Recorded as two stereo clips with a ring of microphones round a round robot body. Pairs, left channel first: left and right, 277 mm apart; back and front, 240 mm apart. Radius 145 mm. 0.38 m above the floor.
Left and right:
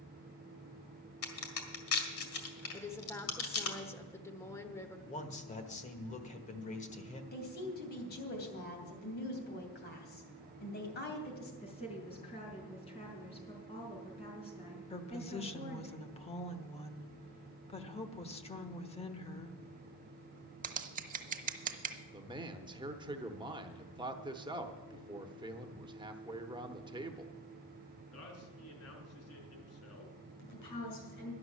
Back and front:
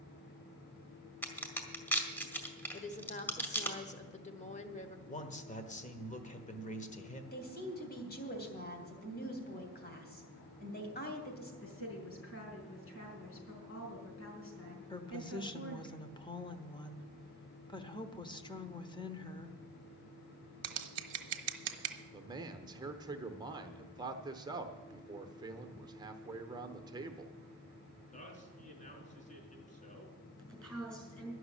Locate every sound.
1.2 s a crack: 100° left, 2 m
2.7 s a woman speaking: 160° left, 1.2 m
5.1 s a man speaking: 140° left, 1.3 m
7.3 s a woman speaking: 140° left, 3 m
11.6 s a woman speaking: 160° left, 4.5 m
14.9 s a woman speaking: 130° left, 1.0 m
20.6 s scissors: 30° right, 0.9 m
22.1 s a man speaking: 45° right, 0.9 m
28.1 s a man speaking: 125° left, 4 m
30.4 s a woman speaking: 90° left, 7 m